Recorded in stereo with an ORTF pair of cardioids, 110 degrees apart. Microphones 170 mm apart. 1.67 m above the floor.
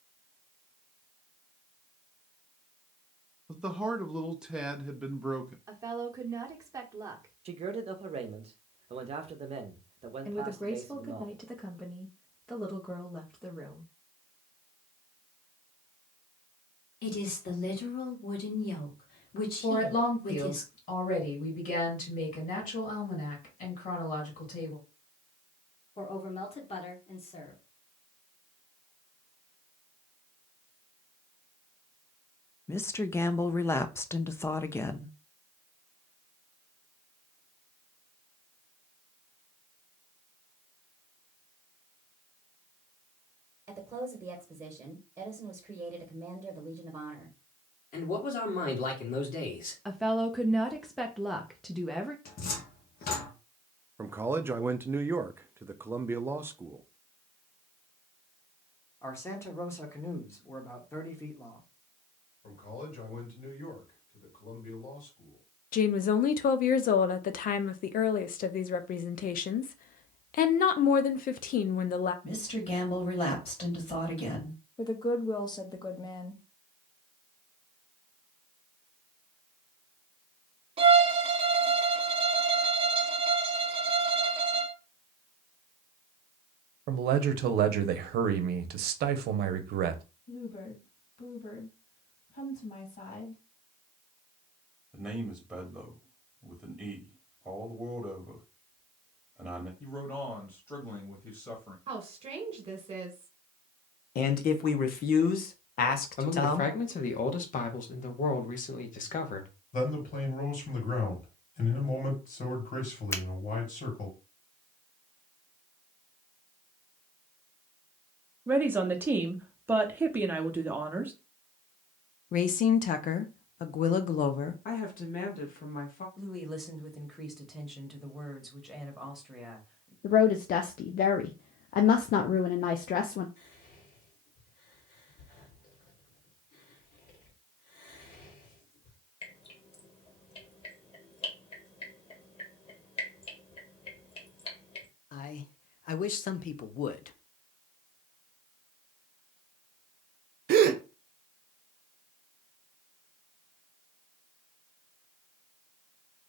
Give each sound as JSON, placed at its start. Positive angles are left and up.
{"t": 3.5, "sound": "a man speaking", "azimuth_deg": -5, "distance_m": 0.6}
{"t": 5.7, "sound": "a woman speaking", "azimuth_deg": -20, "distance_m": 1.2}
{"t": 7.5, "sound": "a man speaking", "azimuth_deg": -35, "distance_m": 0.9}
{"t": 10.2, "sound": "a woman speaking", "azimuth_deg": 5, "distance_m": 0.8}
{"t": 17.0, "sound": "a woman speaking", "azimuth_deg": 60, "distance_m": 1.7}
{"t": 19.6, "sound": "a woman speaking", "azimuth_deg": 55, "distance_m": 2.0}
{"t": 26.0, "sound": "a woman speaking", "azimuth_deg": 35, "distance_m": 1.4}
{"t": 32.7, "sound": "a woman speaking", "azimuth_deg": 15, "distance_m": 0.5}
{"t": 43.7, "sound": "a woman speaking", "azimuth_deg": -20, "distance_m": 1.4}
{"t": 47.9, "sound": "a man speaking", "azimuth_deg": 55, "distance_m": 1.8}
{"t": 49.9, "sound": "a woman speaking", "azimuth_deg": 0, "distance_m": 0.6}
{"t": 52.2, "sound": "a cupboard door", "azimuth_deg": 60, "distance_m": 1.3}
{"t": 54.0, "sound": "a man speaking", "azimuth_deg": -15, "distance_m": 0.5}
{"t": 59.0, "sound": "a man speaking", "azimuth_deg": 15, "distance_m": 1.2}
{"t": 62.4, "sound": "a man speaking", "azimuth_deg": 50, "distance_m": 2.0}
{"t": 65.7, "sound": "a woman speaking", "azimuth_deg": 55, "distance_m": 0.5}
{"t": 72.2, "sound": "a woman speaking", "azimuth_deg": 40, "distance_m": 1.9}
{"t": 74.8, "sound": "a woman speaking", "azimuth_deg": 25, "distance_m": 1.0}
{"t": 80.8, "sound": "a violin", "azimuth_deg": -35, "distance_m": 0.9}
{"t": 86.9, "sound": "a man speaking", "azimuth_deg": -70, "distance_m": 0.8}
{"t": 90.3, "sound": "a woman speaking", "azimuth_deg": 50, "distance_m": 2.0}
{"t": 94.9, "sound": "a man speaking", "azimuth_deg": -5, "distance_m": 1.3}
{"t": 99.8, "sound": "a man speaking", "azimuth_deg": 15, "distance_m": 1.4}
{"t": 101.9, "sound": "a woman speaking", "azimuth_deg": -35, "distance_m": 1.5}
{"t": 104.2, "sound": "a man speaking", "azimuth_deg": 60, "distance_m": 1.0}
{"t": 106.2, "sound": "a man speaking", "azimuth_deg": 50, "distance_m": 1.0}
{"t": 109.7, "sound": "a man speaking", "azimuth_deg": 50, "distance_m": 2.0}
{"t": 113.1, "sound": "a finger snap", "azimuth_deg": 15, "distance_m": 0.6}
{"t": 118.5, "sound": "a woman speaking", "azimuth_deg": -10, "distance_m": 1.0}
{"t": 122.3, "sound": "a woman speaking", "azimuth_deg": 50, "distance_m": 0.5}
{"t": 124.7, "sound": "a woman speaking", "azimuth_deg": 55, "distance_m": 1.3}
{"t": 126.2, "sound": "a woman speaking", "azimuth_deg": 0, "distance_m": 1.4}
{"t": 130.0, "sound": "a woman speaking", "azimuth_deg": 55, "distance_m": 0.5}
{"t": 133.4, "sound": "whispering", "azimuth_deg": 55, "distance_m": 2.0}
{"t": 139.2, "sound": "dripping", "azimuth_deg": 35, "distance_m": 1.6}
{"t": 145.1, "sound": "a man speaking", "azimuth_deg": 50, "distance_m": 0.6}
{"t": 150.5, "sound": "a gasp", "azimuth_deg": -65, "distance_m": 0.7}